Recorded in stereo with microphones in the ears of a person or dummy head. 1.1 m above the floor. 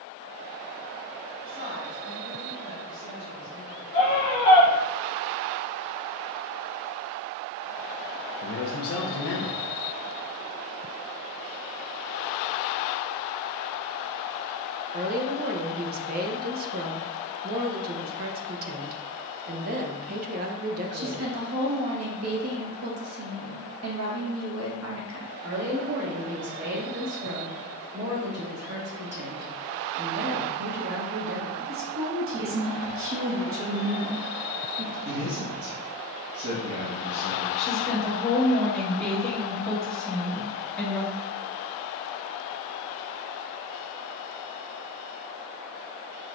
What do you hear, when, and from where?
1.5 s a woman speaking: 20° right (ahead or behind), 0.9 m; by 3.8 s 55° right (ahead or behind), 2.5 m
3.9 s a scream: 20° left (ahead or behind), 1.1 m
8.4 s a man speaking: 70° left (ahead or behind), 0.7 m
14.9 s a woman speaking: 50° right (ahead or behind), 0.7 m
20.9 s a woman speaking: 75° right (ahead or behind), 1.3 m
25.4 s a woman speaking: 50° right (ahead or behind), 0.9 m
31.6 s a woman speaking: 60° right (ahead or behind), 1.0 m
35.0 s a man speaking: 40° right (ahead or behind), 1.5 m
37.6 s a woman speaking: 5° left (ahead or behind), 2.0 m